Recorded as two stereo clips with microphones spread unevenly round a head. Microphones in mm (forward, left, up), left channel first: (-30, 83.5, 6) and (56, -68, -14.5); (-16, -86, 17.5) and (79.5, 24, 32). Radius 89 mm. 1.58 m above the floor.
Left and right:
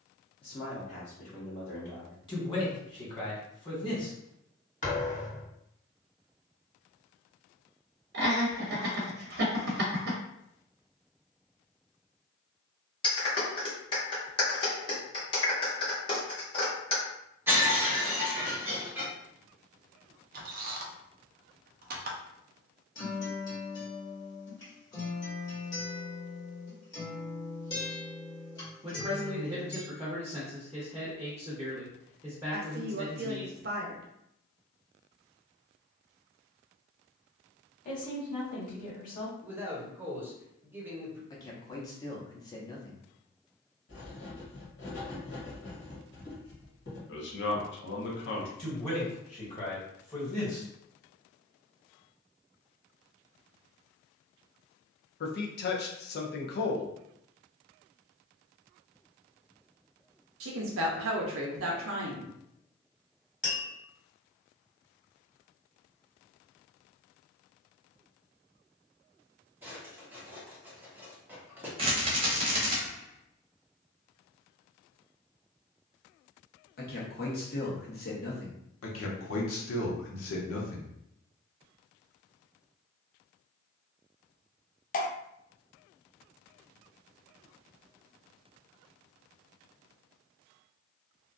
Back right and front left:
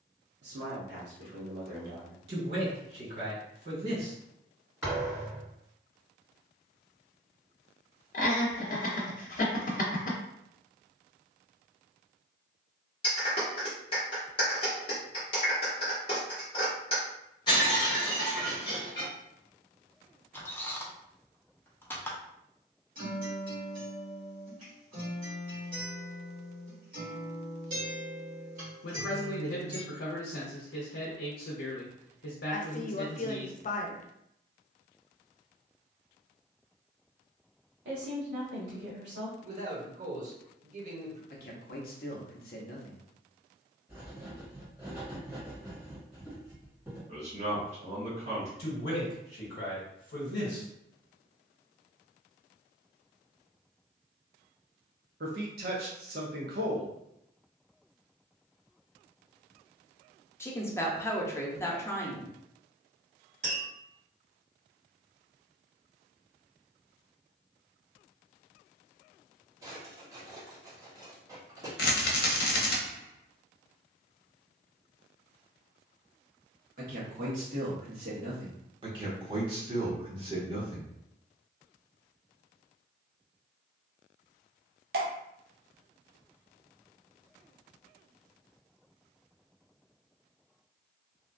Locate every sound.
0.4 s a man speaking: 55° left, 0.7 m; by 2.2 s 80° left, 1.5 m
2.3 s a man speaking: 55° left, 1.7 m
4.8 s a thud: 115° left, 1.9 m
8.1 s laughter: 100° right, 0.7 m
13.0 s a clap: 165° left, 0.9 m
17.5 s breaking glass: 135° right, 0.9 m
20.3 s a squeak: 55° right, 0.5 m
22.9 s a guitar: 65° left, 1.6 m
28.8 s a man speaking: 140° right, 0.6 m
32.5 s a woman speaking: 95° right, 0.6 m
37.9 s a woman speaking: 75° left, 1.5 m
39.4 s a man speaking: 20° left, 0.9 m
41.3 s a man speaking: 170° right, 0.7 m
43.9 s writing: 125° left, 1.3 m
47.1 s a man speaking: 105° left, 0.9 m
48.6 s a man speaking: 165° right, 1.2 m
55.2 s a man speaking: 90° left, 0.6 m
60.4 s a woman speaking: 55° right, 0.7 m
63.4 s tapping: 95° left, 1.9 m
69.6 s a drawer: 25° left, 0.9 m
71.8 s a rattle: 125° right, 0.7 m
76.8 s a man speaking: 90° left, 1.1 m
78.8 s a man speaking: 115° left, 0.9 m
84.9 s dripping: 75° left, 0.5 m